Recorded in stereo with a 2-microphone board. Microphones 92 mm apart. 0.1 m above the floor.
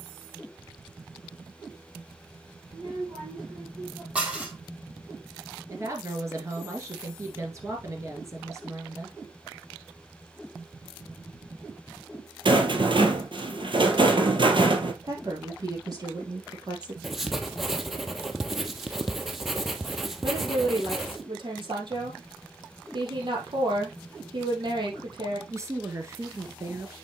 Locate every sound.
2.7 s a child speaking: 55° right (ahead or behind), 2.5 m; by 4.0 s 15° right (ahead or behind), 2.5 m
4.2 s dishes clattering: 10° right (ahead or behind), 2.5 m
5.7 s a woman speaking: 30° right (ahead or behind), 1.9 m
12.4 s a rattle: 60° right (ahead or behind), 1.3 m
15.0 s a woman speaking: 40° right (ahead or behind), 3.5 m
17.0 s writing: 5° right (ahead or behind), 1.0 m
20.2 s a woman speaking: 55° right (ahead or behind), 3 m
25.5 s a woman speaking: 30° right (ahead or behind), 1.3 m